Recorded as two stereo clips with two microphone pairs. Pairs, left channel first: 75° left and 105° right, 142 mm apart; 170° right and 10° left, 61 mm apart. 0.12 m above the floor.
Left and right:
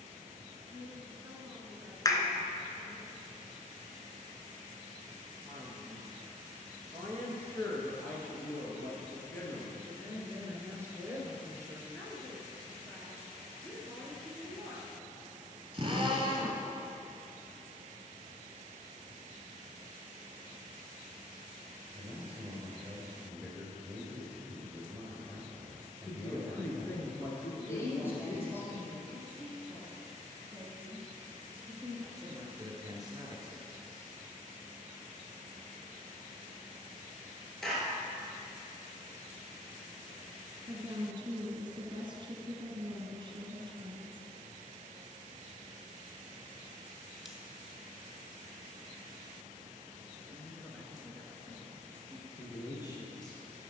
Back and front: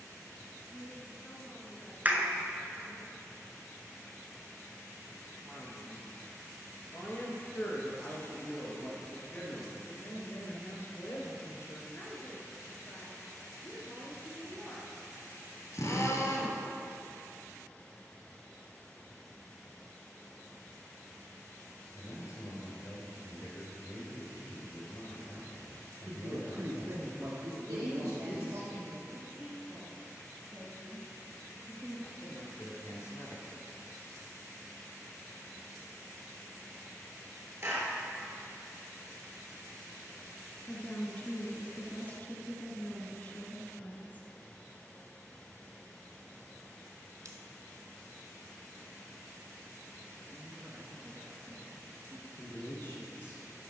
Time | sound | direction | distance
0.7 | a woman speaking | 150° right | 1.3 m
2.0 | a clap | 45° left | 1.0 m
5.5 | a man speaking | 140° left | 2.0 m
9.8 | a woman speaking | 165° right | 1.7 m
11.9 | a woman speaking | 160° left | 2.5 m
15.7 | a drill | 150° right | 1.7 m
21.9 | a man speaking | 175° left | 3 m
26.1 | a man speaking | 10° left | 1.5 m
27.6 | a woman speaking | 5° left | 3.5 m
29.1 | a woman speaking | 10° left | 1.8 m
32.1 | a man speaking | 160° right | 2.5 m
37.6 | a clap | 15° right | 2.5 m
40.7 | a woman speaking | 125° right | 1.7 m
47.2 | scissors | 15° right | 0.9 m
50.3 | a man speaking | straight ahead | 1.4 m
52.4 | a man speaking | 135° left | 3 m